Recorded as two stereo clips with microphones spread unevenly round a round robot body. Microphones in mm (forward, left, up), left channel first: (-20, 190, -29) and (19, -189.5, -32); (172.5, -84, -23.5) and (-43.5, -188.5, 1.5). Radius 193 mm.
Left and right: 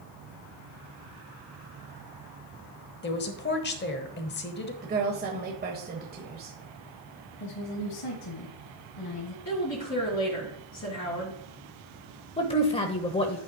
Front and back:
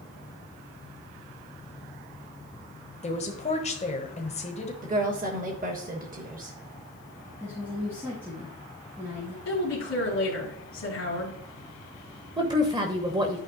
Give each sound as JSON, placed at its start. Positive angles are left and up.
{"t": 3.0, "sound": "a woman speaking", "azimuth_deg": 55, "distance_m": 1.0}
{"t": 4.8, "sound": "a woman speaking", "azimuth_deg": -125, "distance_m": 1.2}
{"t": 7.4, "sound": "a woman speaking", "azimuth_deg": 120, "distance_m": 1.8}
{"t": 9.4, "sound": "a woman speaking", "azimuth_deg": 40, "distance_m": 2.5}
{"t": 12.4, "sound": "a woman speaking", "azimuth_deg": 145, "distance_m": 1.0}